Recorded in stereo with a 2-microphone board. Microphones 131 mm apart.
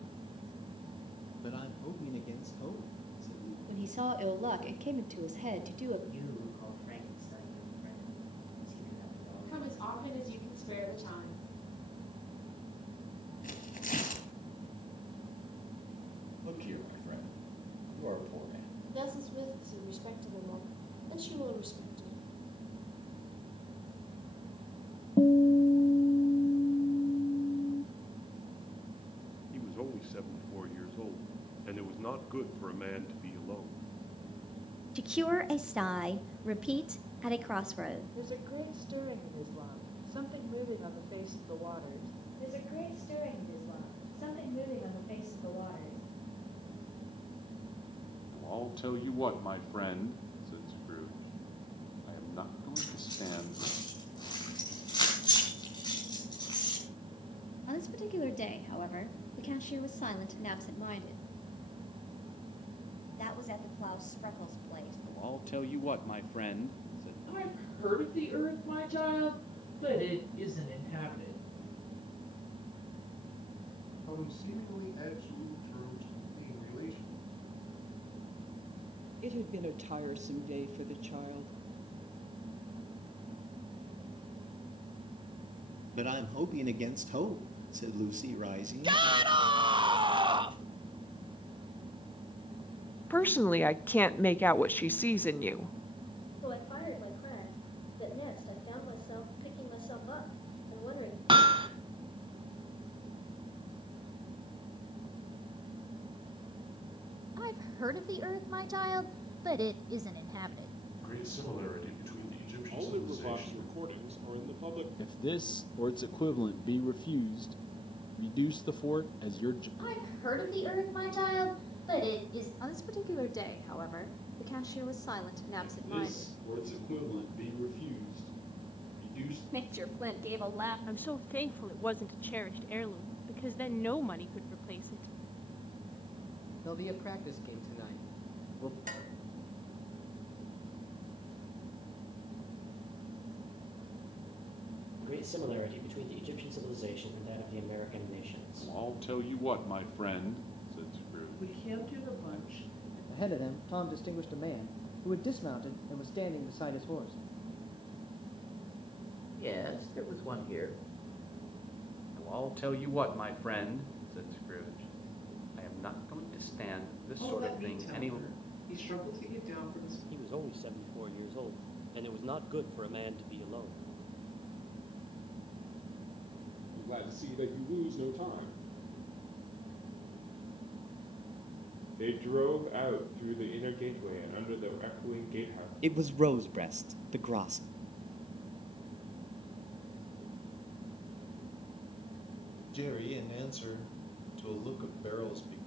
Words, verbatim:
But I'm hoping against hope, said Lupin. When he saw ill luck, it came into his head to do it. You call Frankenstein your friend. Come as often as you can spare the time. Look here, my friend. You are a poor man. Augustus Smith is a respectable man, and she will respect him. He was only seventy-four years old, and it was not good for a man to be alone. To cure a sigh, repeat at a crossroad. There's a great stirring in Islam, something moving on the face of the waters. There's a great stirring in Islam, something moving on the face of the waters. I'll tell you what, my friend, said Scrooge. I am not going to stand. On this particular day, however, the cashier was silent and absent-minded. That was at the Klaus Spreckles place. Well, I'll tell you what, my friend, said Scrooge. I've heard of the earth, my child, but it isn't inhabited. From seemingly absolute terms in relation. It had been a tiresome day for the child. But I'm hoping against hope, said Lucy, rising. Get off! Personally, I can't make out what she sees in you. Though I fired like crack, but next I found myself picking myself up and wondering... I've heard of the earth, my child, but it isn't inhabited. Great similarity between the Egyptian All civilization... All of recordings are in the public... If this, or its equivalent, be refused, reduce the fort as your... I've heard of the earth, my child, but it is... On this particular day, however, the cashier was silent and absent-minded. If this, or its equivalent, be refused, reduce... Major Flint gave a laugh. I'm so thankful it wasn't a cherished heirloom, because then no money could replace it. There'll be a practice game tonight. We'll... Great similarity between the Egyptian civilization and that of the American nations. Well, I'll tell you what, my friend, said Scrooge. We camped in a bunch. Ahead of them, Tom distinguished a man who had dismounted and was standing beside his horse. Yes, there was one here. Well, I'll tell you what, my friend, said Scrooge. I am not going to stand this oh, sort of thing any longer. He struggled to get down from his... He was only seventy-four years old, and it was not good for a man to be alone. I'm glad to see that you lose no time. They drove out through the inner gateway and under the echoing gatehouse. It was Rosebreast, the Grosser. Jerry, in answer to a look of Barrow's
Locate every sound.
1.4 s a man speaking: 40° left (ahead or behind), 1.1 m; by 3.6 s 65° left (ahead or behind), 2.0 m
3.7 s a woman speaking: 65° right (ahead or behind), 2 m
6.1 s a man speaking: 75° left (ahead or behind), 10 m
9.5 s a woman speaking: 35° left (ahead or behind), 7 m
13.4 s tearing paper: 80° left, 2 m
16.4 s a man speaking: 65° right (ahead or behind), 5 m
18.9 s a woman speaking: 40° right (ahead or behind), 4 m
25.2 s a guitar: 40° left (ahead or behind), 0.9 m
29.5 s a man speaking: 10° left (ahead or behind), 1.7 m
35.0 s a woman speaking: 5° right (ahead or behind), 1.5 m
38.1 s a woman speaking: 35° right (ahead or behind), 2.5 m
42.4 s a woman speaking: 65° left (ahead or behind), 4.5 m
48.3 s a man speaking: 35° left (ahead or behind), 2 m
52.8 s keys jangling: 30° left (ahead or behind), 6 m
57.7 s a woman speaking: 70° left (ahead or behind), 1.7 m
63.2 s a woman speaking: 70° left (ahead or behind), 1.8 m
65.1 s a man speaking: 70° left (ahead or behind), 1.0 m
67.3 s a woman speaking: 75° left (ahead or behind), 9.5 m
74.1 s a man speaking: 35° left (ahead or behind), 6.5 m
79.2 s a woman speaking: 60° right (ahead or behind), 1.4 m
86.0 s a man speaking: 70° right (ahead or behind), 1.6 m
88.8 s a shout: 35° right (ahead or behind), 1.1 m
93.1 s a woman speaking: 15° left (ahead or behind), 0.8 m
96.4 s a woman speaking: 40° left (ahead or behind), 4 m
101.3 s hammering: 40° right (ahead or behind), 1.7 m
107.4 s a woman speaking: 30° right (ahead or behind), 0.9 m
111.0 s a man speaking: 35° left (ahead or behind), 5.5 m
112.7 s a man speaking: 50° right (ahead or behind), 2.5 m
115.0 s a man speaking: 35° left (ahead or behind), 0.8 m
119.8 s a woman speaking: 30° left (ahead or behind), 6 m
122.6 s a woman speaking: 30° left (ahead or behind), 2 m
125.6 s a man speaking: 80° left, 9 m
129.5 s a woman speaking: 20° right (ahead or behind), 1.7 m
130.9 s a woman speaking: 15° left (ahead or behind), 0.5 m
136.6 s a man speaking: 20° left (ahead or behind), 1.5 m
138.9 s dishes clattering: 85° right, 3.5 m
145.0 s a man speaking: 50° right (ahead or behind), 3.5 m
148.6 s a man speaking: 45° left (ahead or behind), 2 m
151.4 s a woman speaking: 85° left, 8 m
153.1 s a man speaking: 35° left (ahead or behind), 1.1 m
159.4 s a man speaking: 20° left (ahead or behind), 3.5 m
162.2 s a man speaking: 10° left (ahead or behind), 3 m
167.2 s a woman speaking: 85° left, 9.5 m
170.1 s a man speaking: 45° right (ahead or behind), 0.9 m
176.7 s a man speaking: 80° right, 1.8 m
182.0 s a man speaking: 75° right (ahead or behind), 2 m
185.8 s a man speaking: 60° right (ahead or behind), 0.9 m
192.7 s a man speaking: 45° left (ahead or behind), 3.5 m